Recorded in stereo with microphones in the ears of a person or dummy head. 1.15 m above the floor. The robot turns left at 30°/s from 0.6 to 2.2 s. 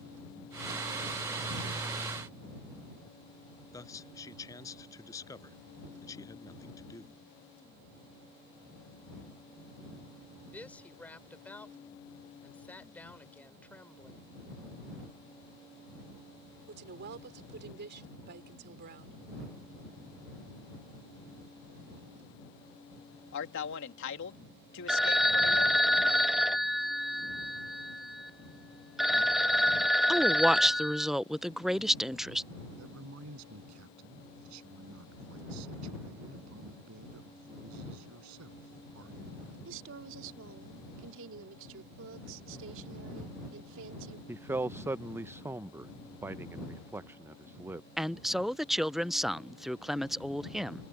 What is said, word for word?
Thus, she chanced to discover that she had nothing to do. This he wrapped about and sat down again, trembling. Put in a well-buttered pudding dish, bake until brown. Art thou one entitled to escape from me? I will watch the result with the greatest interest. That reminds me, Captain, that you are not quite situated upon the Bay of Roses yourself, are you? This store was a small one, containing a mixture of books, stationery, and fancy... He fell suddenly somber, biting in reflection at his lip. And so the children sung through Clement's old hymn.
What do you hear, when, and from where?
3.7 s a man speaking: 20° left (ahead or behind)
10.5 s a woman speaking: 10° left (ahead or behind)
16.7 s a woman speaking: 55° right (ahead or behind)
23.3 s a man speaking: 70° left (ahead or behind)
24.9 s a phone ringing: centre (ahead or behind)
30.1 s a woman speaking: centre (ahead or behind)
32.8 s a man speaking: 85° right
39.6 s a woman speaking: 75° right (ahead or behind)
44.3 s a man speaking: 10° right (ahead or behind)
48.0 s a man speaking: centre (ahead or behind)